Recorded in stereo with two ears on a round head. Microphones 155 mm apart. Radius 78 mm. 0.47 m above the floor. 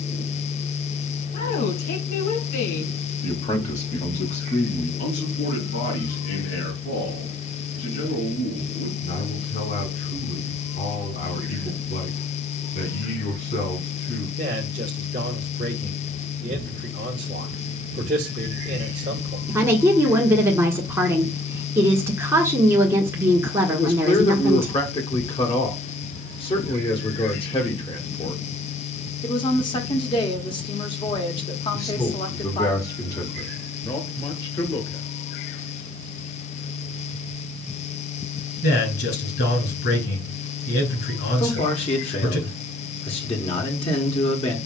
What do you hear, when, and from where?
1.3 s a woman speaking: 65° left (ahead or behind), 3 m
3.2 s a man speaking: 40° left (ahead or behind), 1.6 m
5.0 s a man speaking: 80° left, 3 m
9.0 s a man speaking: 55° left (ahead or behind), 2 m
14.4 s a man speaking: 45° right (ahead or behind), 1.0 m
19.5 s a woman speaking: 15° right (ahead or behind), 1.3 m
23.7 s a man speaking: 30° left (ahead or behind), 1.2 m
29.2 s a woman speaking: 30° left (ahead or behind), 0.9 m
31.7 s a man speaking: 20° left (ahead or behind), 1.7 m
33.8 s a man speaking: 25° left (ahead or behind), 0.8 m
38.6 s a man speaking: 70° left (ahead or behind), 2.5 m
41.4 s a man speaking: 35° left (ahead or behind), 1.0 m